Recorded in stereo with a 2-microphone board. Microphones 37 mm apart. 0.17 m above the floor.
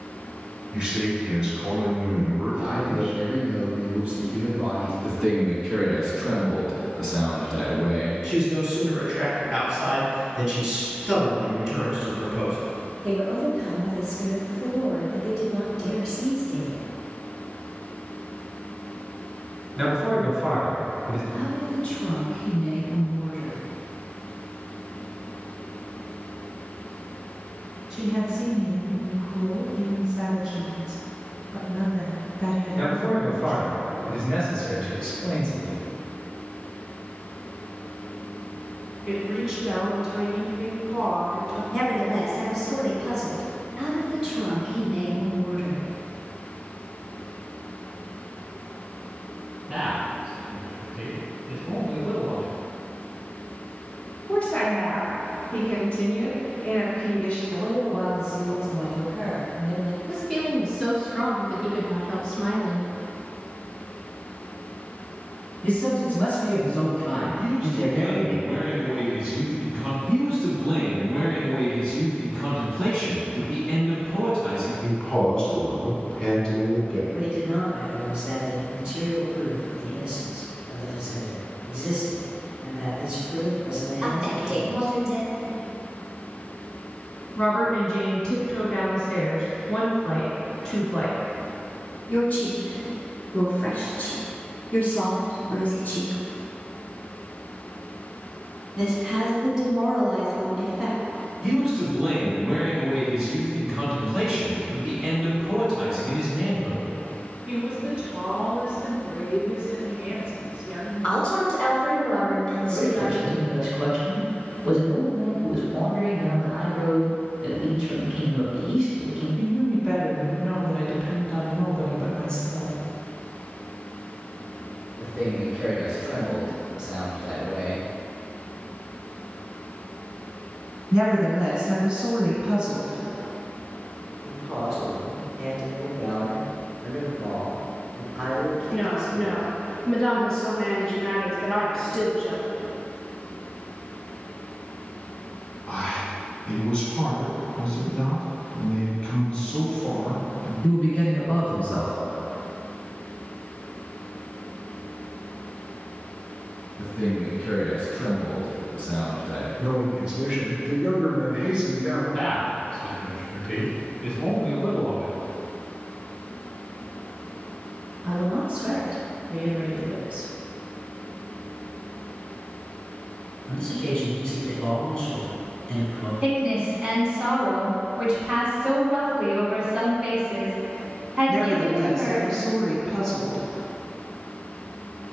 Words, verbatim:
You state his calling moon were I felt every note in Luke's human body. The thing that carried us trembled. The sound died away. She's no sooner attracted outside than she stubbornly returns to the proposal. They were overcome by the Spirit of the Lord, and they did not dare seize David. Now, before I go farther, it is... Out of the trunk he made a mortar. She had seen him in cruel, even savage lands, but none that, that had... Now, before I go farther, it is necessary to explain something. It reached down a tiny pink paw and took... Nevertheless, I was sorely puzzled. Out of the trunk he made a mortar. Now, it's only a little while. What's that now? He continued in a peevish tone. Only a while to see what was going to occur. Midnight. His feeling was so strong that he could not help smiling. His subjects must be of his own kind. He was to blame in wearing away his youth in con He was to blame in wearing away his youth in contemplation with the end of poetizing. He paused a little, panting and looked at her. What he did not know was that a material proof of the innocence of the defendant existed, and that this proof was in the hands Affected, of wasn't it? Robert and Jane tiptoed down the stairs, one flight, two flight. Your cheek, your fresh cheek, your soft, rosy cheek. This has the demoralizing effect. He was to blame in wearing away his youth in contemplation with the end of poetizing in his manhood. He was the tallest and bravest and handsomest young man. I'll talk to Alfred and Robert and see. First person, thus questioned, was an old man who was wandering down the high road that leads from the kingdom of the east to the kingdom. You knew me better than to know that I depended on nobody but myself. The thing that carried us trembled. The sound died away. Nevertheless, I was sorely puzzled. He paused a little, panting and bowing under the ball, and I would keep No, no. Madame has so managed matters that I am still jealous. I... It was hard, was it not, when they had come so far? He will be getting above himself. The thing that carried us trembled. The sound died. Knowing his mission, the younger men hastened down. Now, said Commissioner T, is only a little of it. I will not start, reiterated Lewis. On this occasion, he seemed a long and short. End quote. Sickness and sorrow, which passed so roughly over some faces, had given to her... I was sorely puzzled.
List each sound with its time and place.
0.7 s a man speaking: 30° right (ahead or behind), 1.2 m
2.5 s a man speaking: 35° right (ahead or behind), 1.5 m
5.0 s a man speaking: 5° right (ahead or behind), 1.3 m
8.2 s a man speaking: 10° right (ahead or behind), 1.5 m
13.0 s a woman speaking: 10° right (ahead or behind), 1.9 m
19.8 s a man speaking: 10° right (ahead or behind), 1.2 m
21.3 s a woman speaking: 25° left (ahead or behind), 1.6 m
27.9 s a woman speaking: 10° right (ahead or behind), 1.8 m
32.8 s a man speaking: 20° left (ahead or behind), 1.5 m
39.1 s a woman speaking: 10° right (ahead or behind), 1.1 m
41.7 s a woman speaking: centre (ahead or behind), 1.3 m
43.8 s a woman speaking: 20° right (ahead or behind), 1.3 m
49.7 s a man speaking: 15° right (ahead or behind), 1.8 m
54.3 s a woman speaking: 25° left (ahead or behind), 1.1 m
57.5 s a woman speaking: 25° right (ahead or behind), 1.5 m
60.1 s a woman speaking: 10° right (ahead or behind), 1.8 m
65.6 s a man speaking: 25° left (ahead or behind), 1.5 m
67.4 s a man speaking: 20° right (ahead or behind), 1.7 m
70.1 s a man speaking: 5° right (ahead or behind), 1.7 m
74.8 s a man speaking: 25° left (ahead or behind), 1.1 m
77.1 s a man speaking: 25° right (ahead or behind), 1.9 m
84.0 s a woman speaking: 20° right (ahead or behind), 1.4 m
87.4 s a woman speaking: 20° left (ahead or behind), 1.6 m
92.1 s a woman speaking: 40° left (ahead or behind), 1.3 m
98.8 s a woman speaking: 20° right (ahead or behind), 1.1 m
101.4 s a man speaking: 20° right (ahead or behind), 1.7 m
107.5 s a woman speaking: 30° right (ahead or behind), 1.3 m
111.0 s a woman speaking: 30° left (ahead or behind), 1.2 m
112.6 s a man speaking: 25° right (ahead or behind), 1.5 m
119.4 s a woman speaking: 25° left (ahead or behind), 1.1 m
125.0 s a man speaking: 20° right (ahead or behind), 1.2 m
130.9 s a woman speaking: 20° right (ahead or behind), 1.6 m
134.2 s a man speaking: 15° right (ahead or behind), 1.1 m
138.7 s a woman speaking: 10° left (ahead or behind), 1.8 m
145.7 s a man speaking: 25° left (ahead or behind), 1.5 m
150.6 s a man speaking: 35° left (ahead or behind), 1.4 m
156.8 s a man speaking: 35° left (ahead or behind), 1.7 m
159.6 s a man speaking: 20° right (ahead or behind), 1.2 m
162.1 s a man speaking: 25° left (ahead or behind), 1.0 m
168.0 s a woman speaking: 40° right (ahead or behind), 1.8 m
173.5 s a man speaking: 25° left (ahead or behind), 1.3 m
176.2 s a woman speaking: 30° right (ahead or behind), 1.2 m
181.3 s a woman speaking: 5° left (ahead or behind), 1.1 m